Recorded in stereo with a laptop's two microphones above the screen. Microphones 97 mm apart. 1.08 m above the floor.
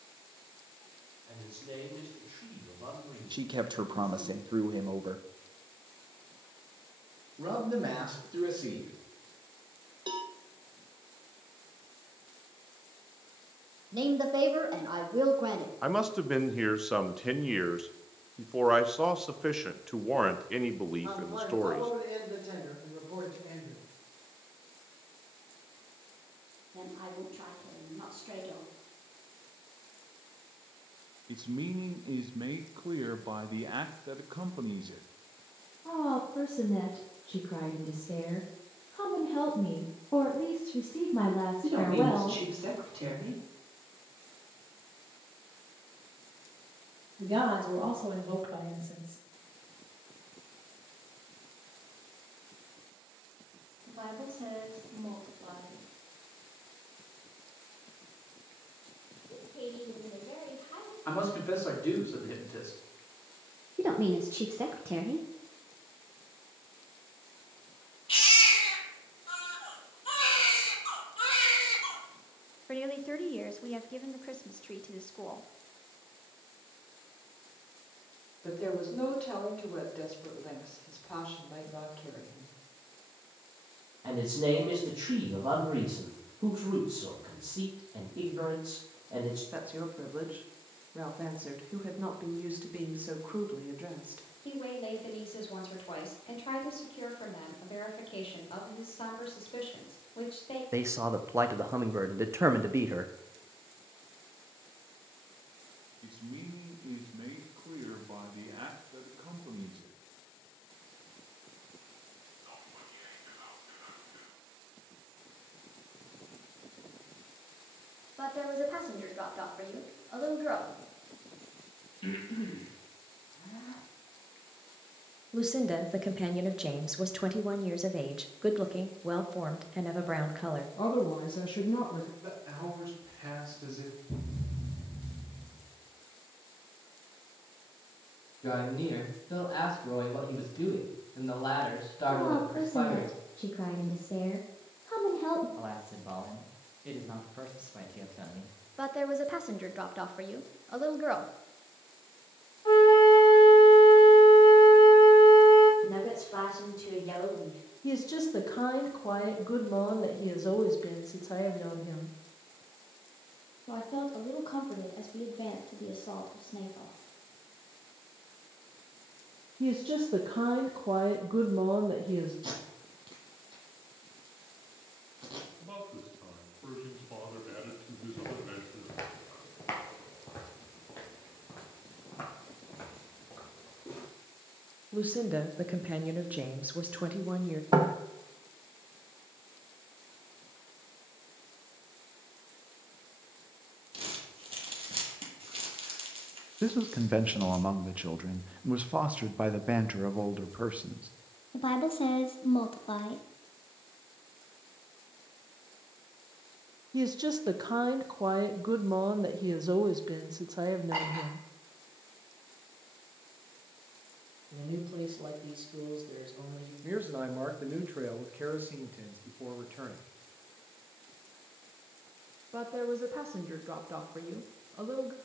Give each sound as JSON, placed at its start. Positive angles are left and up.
{"t": 1.3, "sound": "a man speaking", "side_deg": -75, "distance_m": 2.5}
{"t": 3.3, "sound": "a man speaking", "side_deg": -55, "distance_m": 0.6}
{"t": 7.4, "sound": "a man speaking", "side_deg": -50, "distance_m": 2.5}
{"t": 10.1, "sound": "a cowbell", "side_deg": -55, "distance_m": 0.7}
{"t": 13.9, "sound": "a woman speaking", "side_deg": -50, "distance_m": 1.4}
{"t": 15.8, "sound": "a man speaking", "side_deg": -5, "distance_m": 0.5}
{"t": 21.0, "sound": "a man speaking", "side_deg": -65, "distance_m": 3.5}
{"t": 26.7, "sound": "a woman speaking", "side_deg": -70, "distance_m": 2.5}
{"t": 31.3, "sound": "a man speaking", "side_deg": -55, "distance_m": 0.5}
{"t": 35.9, "sound": "a woman speaking", "side_deg": 25, "distance_m": 1.5}
{"t": 41.6, "sound": "a woman speaking", "side_deg": -70, "distance_m": 3.0}
{"t": 47.2, "sound": "a woman speaking", "side_deg": -60, "distance_m": 2.0}
{"t": 53.9, "sound": "a woman speaking", "side_deg": -65, "distance_m": 3.0}
{"t": 59.3, "sound": "a woman speaking", "side_deg": 70, "distance_m": 2.0}
{"t": 61.0, "sound": "a man speaking", "side_deg": 25, "distance_m": 3.5}
{"t": 63.8, "sound": "a woman speaking", "side_deg": -25, "distance_m": 0.6}
{"t": 68.1, "sound": "a baby crying", "side_deg": 75, "distance_m": 1.8}
{"t": 72.7, "sound": "a woman speaking", "side_deg": 10, "distance_m": 0.5}
{"t": 78.4, "sound": "a woman speaking", "side_deg": 10, "distance_m": 3.5}
{"t": 84.0, "sound": "a man speaking", "side_deg": -50, "distance_m": 1.7}
{"t": 89.5, "sound": "a woman speaking", "side_deg": -15, "distance_m": 1.7}
{"t": 94.5, "sound": "a woman speaking", "side_deg": 75, "distance_m": 1.8}
{"t": 100.7, "sound": "a man speaking", "side_deg": -30, "distance_m": 0.5}
{"t": 106.0, "sound": "a man speaking", "side_deg": -60, "distance_m": 1.5}
{"t": 112.4, "sound": "whispering", "side_deg": -55, "distance_m": 1.9}
{"t": 118.2, "sound": "a woman speaking", "side_deg": -15, "distance_m": 2.5}
{"t": 122.0, "sound": "breathing", "side_deg": 65, "distance_m": 1.8}
{"t": 125.3, "sound": "a woman speaking", "side_deg": -5, "distance_m": 0.7}
{"t": 130.8, "sound": "a woman speaking", "side_deg": 60, "distance_m": 1.2}
{"t": 132.2, "sound": "a man speaking", "side_deg": -40, "distance_m": 3.5}
{"t": 134.1, "sound": "a thud", "side_deg": -10, "distance_m": 3.5}
{"t": 138.4, "sound": "a man speaking", "side_deg": 50, "distance_m": 1.6}
{"t": 142.1, "sound": "a woman speaking", "side_deg": 20, "distance_m": 1.4}
{"t": 145.6, "sound": "a man speaking", "side_deg": -15, "distance_m": 1.0}
{"t": 148.8, "sound": "a woman speaking", "side_deg": -10, "distance_m": 1.0}
{"t": 152.7, "sound": "a flute", "side_deg": 60, "distance_m": 1.5}
{"t": 155.8, "sound": "a woman speaking", "side_deg": 35, "distance_m": 3.0}
{"t": 157.8, "sound": "a woman speaking", "side_deg": 40, "distance_m": 1.0}
{"t": 163.7, "sound": "a woman speaking", "side_deg": 60, "distance_m": 1.9}
{"t": 169.6, "sound": "a woman speaking", "side_deg": -65, "distance_m": 0.9}
{"t": 172.4, "sound": "tape being pulled", "side_deg": -55, "distance_m": 2.0}
{"t": 175.6, "sound": "a man speaking", "side_deg": -10, "distance_m": 1.6}
{"t": 178.2, "sound": "footsteps", "side_deg": 35, "distance_m": 1.3}
{"t": 184.9, "sound": "a woman speaking", "side_deg": -15, "distance_m": 0.7}
{"t": 187.7, "sound": "knocking", "side_deg": -50, "distance_m": 1.0}
{"t": 193.9, "sound": "crumpling", "side_deg": -75, "distance_m": 1.5}
{"t": 196.6, "sound": "a man speaking", "side_deg": -15, "distance_m": 0.6}
{"t": 201.5, "sound": "a woman speaking", "side_deg": 70, "distance_m": 0.8}
{"t": 206.9, "sound": "a woman speaking", "side_deg": -45, "distance_m": 0.7}
{"t": 210.9, "sound": "a clink", "side_deg": -30, "distance_m": 3.5}
{"t": 214.5, "sound": "a man speaking", "side_deg": -60, "distance_m": 0.9}
{"t": 216.8, "sound": "a man speaking", "side_deg": -20, "distance_m": 1.0}
{"t": 222.5, "sound": "a woman speaking", "side_deg": -25, "distance_m": 0.6}